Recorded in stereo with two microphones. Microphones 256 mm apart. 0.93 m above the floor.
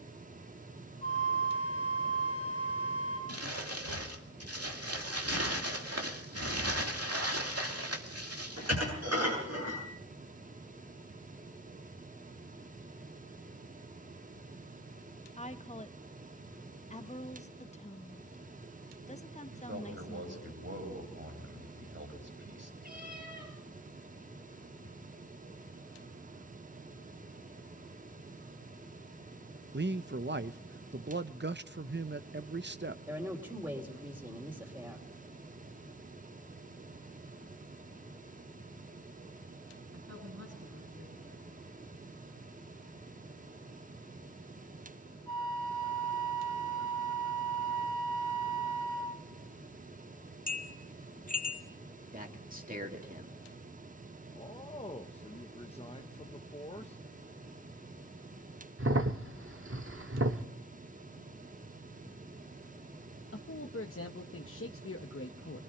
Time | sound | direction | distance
1.0 | a flute | 65° right (ahead or behind) | 6 m
3.3 | crumpling | 70° right (ahead or behind) | 2.5 m
8.6 | dishes clattering | 85° right | 8.5 m
15.4 | a woman speaking | 25° left (ahead or behind) | 1.0 m
19.5 | a man speaking | 50° right (ahead or behind) | 4 m
22.8 | a cat meowing | 35° right (ahead or behind) | 6.5 m
29.7 | a man speaking | 45° right (ahead or behind) | 0.5 m
33.1 | a woman speaking | 15° right (ahead or behind) | 2.5 m
39.9 | a woman speaking | 80° right | 10 m
45.3 | a flute | centre (ahead or behind) | 4.5 m
50.5 | a bell | 35° left (ahead or behind) | 1.7 m
52.1 | a man speaking | 35° right (ahead or behind) | 2.5 m
54.3 | a man speaking | 25° left (ahead or behind) | 0.9 m
58.8 | a crack | 55° right (ahead or behind) | 0.8 m
63.3 | a man speaking | 60° left (ahead or behind) | 1.0 m